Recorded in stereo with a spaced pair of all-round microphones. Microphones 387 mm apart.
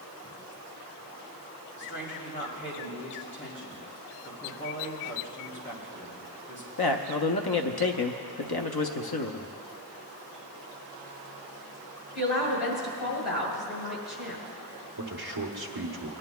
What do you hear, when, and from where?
1.8 s a woman speaking: 30° left (ahead or behind), 3 m
6.8 s a man speaking: 70° left (ahead or behind), 0.6 m
12.2 s a woman speaking: 75° left (ahead or behind), 3 m
15.0 s a man speaking: 70° right (ahead or behind), 1.1 m